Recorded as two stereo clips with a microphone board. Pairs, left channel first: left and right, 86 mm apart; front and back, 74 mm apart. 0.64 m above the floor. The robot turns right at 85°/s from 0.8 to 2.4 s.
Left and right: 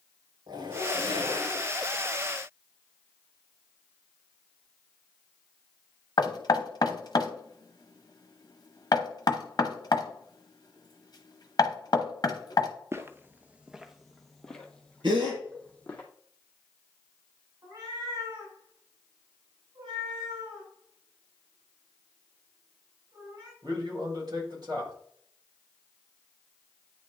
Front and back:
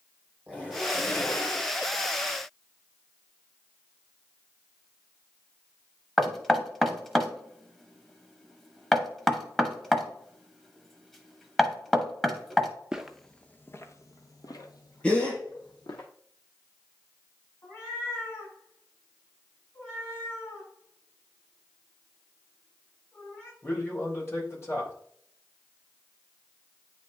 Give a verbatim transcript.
Will you undertake the task?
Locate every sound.
0.5 s a zipper: 105° right, 2 m; by 1.7 s 30° right, 2 m
6.2 s knocking: 85° left, 1.1 m
12.9 s footsteps: 110° right, 0.7 m; by 16.0 s 15° left, 1.9 m
15.0 s a gasp: 75° right, 4.5 m
17.6 s a cat meowing: 55° right, 4 m
23.6 s a man speaking: 55° right, 4.5 m